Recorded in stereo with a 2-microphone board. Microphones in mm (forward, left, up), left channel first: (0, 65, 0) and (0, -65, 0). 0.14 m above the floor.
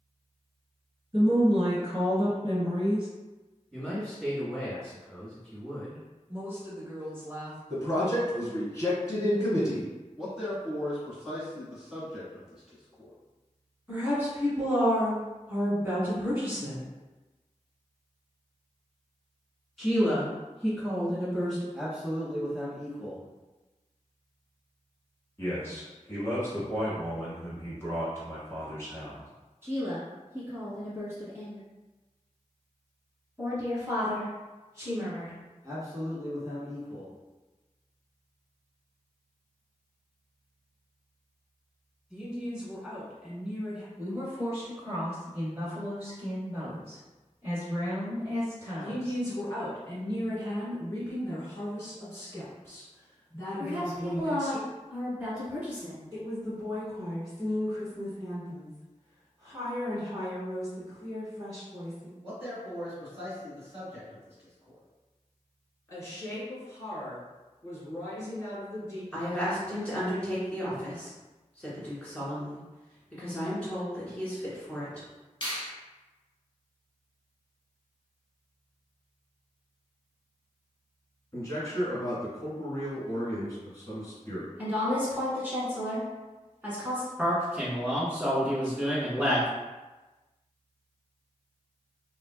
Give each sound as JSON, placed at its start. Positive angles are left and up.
{"t": 1.1, "sound": "a woman speaking", "side_deg": -40, "distance_m": 1.7}
{"t": 3.7, "sound": "a man speaking", "side_deg": 5, "distance_m": 1.4}
{"t": 6.3, "sound": "a woman speaking", "side_deg": -20, "distance_m": 1.5}
{"t": 7.7, "sound": "a man speaking", "side_deg": 25, "distance_m": 1.4}
{"t": 10.2, "sound": "a man speaking", "side_deg": -5, "distance_m": 1.5}
{"t": 13.9, "sound": "a woman speaking", "side_deg": -15, "distance_m": 1.8}
{"t": 19.8, "sound": "a woman speaking", "side_deg": 0, "distance_m": 1.4}
{"t": 21.7, "sound": "a man speaking", "side_deg": -5, "distance_m": 1.1}
{"t": 25.4, "sound": "a man speaking", "side_deg": 20, "distance_m": 1.3}
{"t": 29.6, "sound": "a woman speaking", "side_deg": -20, "distance_m": 1.1}
{"t": 33.4, "sound": "a woman speaking", "side_deg": -25, "distance_m": 1.7}
{"t": 35.6, "sound": "a man speaking", "side_deg": -25, "distance_m": 1.3}
{"t": 42.1, "sound": "a woman speaking", "side_deg": -5, "distance_m": 1.2}
{"t": 44.0, "sound": "a woman speaking", "side_deg": -20, "distance_m": 1.7}
{"t": 48.8, "sound": "a woman speaking", "side_deg": 25, "distance_m": 1.8}
{"t": 53.6, "sound": "a woman speaking", "side_deg": -10, "distance_m": 1.7}
{"t": 56.1, "sound": "a woman speaking", "side_deg": -30, "distance_m": 1.3}
{"t": 62.2, "sound": "a man speaking", "side_deg": -20, "distance_m": 1.9}
{"t": 65.9, "sound": "a woman speaking", "side_deg": 25, "distance_m": 1.3}
{"t": 69.1, "sound": "a woman speaking", "side_deg": 10, "distance_m": 1.4}
{"t": 75.4, "sound": "a finger snap", "side_deg": 40, "distance_m": 1.3}
{"t": 81.3, "sound": "a man speaking", "side_deg": 25, "distance_m": 1.5}
{"t": 84.6, "sound": "a woman speaking", "side_deg": -15, "distance_m": 1.1}
{"t": 87.2, "sound": "a man speaking", "side_deg": -15, "distance_m": 1.2}